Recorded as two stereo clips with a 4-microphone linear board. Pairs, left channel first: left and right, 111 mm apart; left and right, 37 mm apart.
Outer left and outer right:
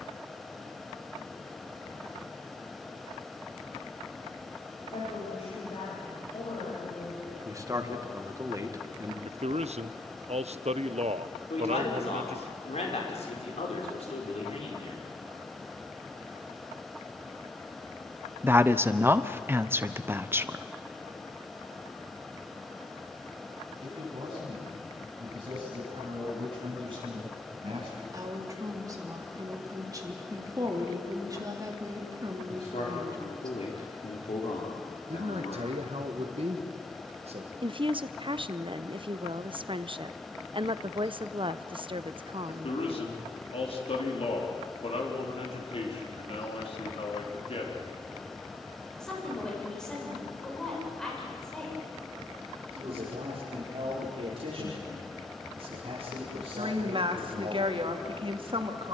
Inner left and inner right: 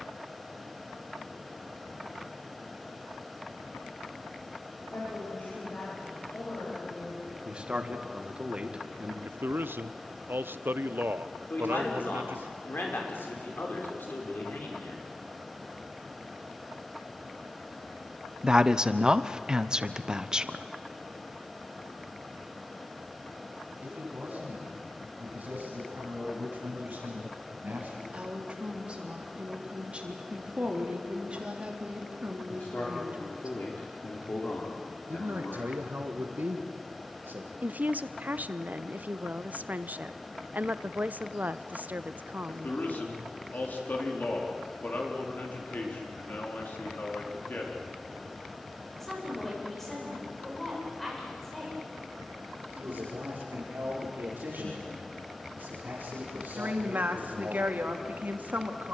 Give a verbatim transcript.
He started Article eight, and if there isn't, I'll study law. So but I was off. Randolph and the others are still doing me. That is enough, answered the bachelor. Infuse with passion, then, if you will, this friendship, and let the voice of love disturb its calm. There isn't. I'll study law, but I want an education. Now I see how I can get it. Something the way you said it, but what? I can't say it. Is it time to compel the attention? During the Mass, Megarios became somewhat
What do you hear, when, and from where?
4.8 s a woman speaking: 60° left (ahead or behind), 7.5 m; by 7.3 s 50° left (ahead or behind), 8.5 m
7.5 s a man speaking: 30° right (ahead or behind), 2.5 m
9.2 s a man speaking: 75° right (ahead or behind), 0.9 m
11.5 s a man speaking: 70° left (ahead or behind), 5.5 m
18.4 s a woman speaking: 20° right (ahead or behind), 0.9 m
23.8 s a man speaking: 45° right (ahead or behind), 10 m
28.1 s a woman speaking: 30° right (ahead or behind), 3.5 m
32.5 s a man speaking: 65° left (ahead or behind), 3.5 m
35.1 s a man speaking: 70° right (ahead or behind), 1.9 m
37.6 s a woman speaking: 50° right (ahead or behind), 0.8 m
42.5 s a man speaking: 60° left (ahead or behind), 4 m
49.0 s a woman speaking: 5° left (ahead or behind), 8.5 m
52.7 s a man speaking: 55° right (ahead or behind), 5.5 m
56.6 s a woman speaking: 50° right (ahead or behind), 2.5 m